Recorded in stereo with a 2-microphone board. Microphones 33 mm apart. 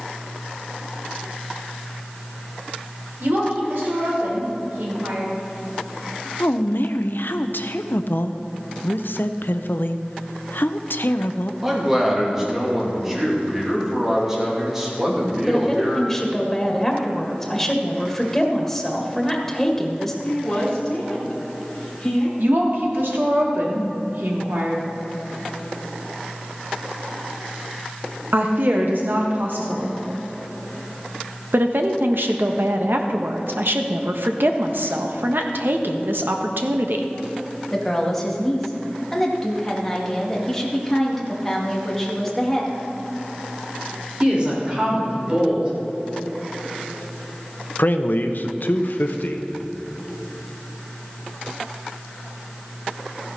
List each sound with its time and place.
3.2 s a woman speaking: 85° right, 5 m
6.4 s a woman speaking: 75° left (ahead or behind), 0.7 m
11.6 s a man speaking: 10° right (ahead or behind), 3 m
15.5 s a woman speaking: 5° left (ahead or behind), 1.7 m
20.2 s a woman speaking: 20° left (ahead or behind), 5 m
22.4 s a woman speaking: 85° right, 3 m
28.3 s a woman speaking: 65° right (ahead or behind), 1.2 m
31.5 s a woman speaking: 75° right (ahead or behind), 1.3 m
37.7 s a woman speaking: 10° left (ahead or behind), 2.5 m
44.2 s a woman speaking: 30° right (ahead or behind), 4.5 m
47.8 s a man speaking: 65° left (ahead or behind), 1.0 m